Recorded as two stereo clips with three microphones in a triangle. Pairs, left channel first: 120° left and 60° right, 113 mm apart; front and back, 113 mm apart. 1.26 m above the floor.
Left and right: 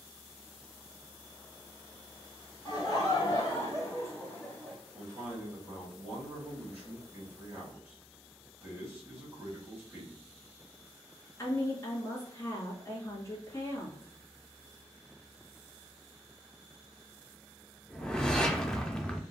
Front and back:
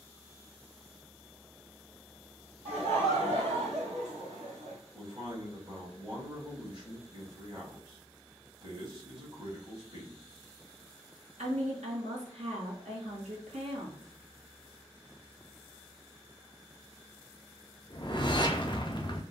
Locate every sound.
2.6 s laughter: 170° left, 2.0 m; by 4.8 s 160° right, 1.3 m
4.9 s a man speaking: 130° right, 1.4 m
11.4 s a woman speaking: straight behind, 1.4 m
17.9 s a whoosh: 40° left, 0.5 m